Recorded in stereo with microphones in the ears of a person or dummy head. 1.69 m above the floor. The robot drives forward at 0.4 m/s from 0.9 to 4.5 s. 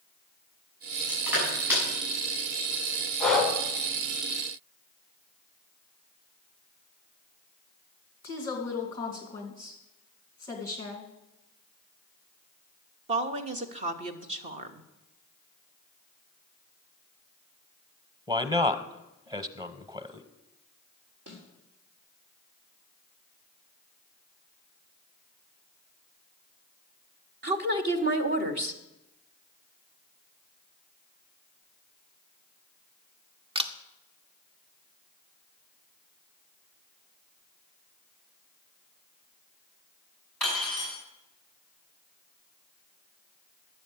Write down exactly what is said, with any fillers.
"'Tis of little consequence," said the sheriff. Following is a copy of the charm. "Why not?" asked Norman quietly. "How can I give my orders?"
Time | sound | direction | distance
1.1 | crushing | 10° right (ahead or behind) | 6.5 m
3.2 | breathing | 5° left (ahead or behind) | 2.0 m
8.2 | a woman speaking | 20° left (ahead or behind) | 2.5 m
13.1 | a woman speaking | 30° right (ahead or behind) | 0.9 m
18.3 | a man speaking | 20° right (ahead or behind) | 0.8 m
21.3 | a snare drum | 30° right (ahead or behind) | 4.5 m
27.4 | a woman speaking | 40° right (ahead or behind) | 0.8 m
33.5 | a camera shutter | 25° right (ahead or behind) | 0.6 m
40.4 | cutlery clinking | 10° left (ahead or behind) | 5.5 m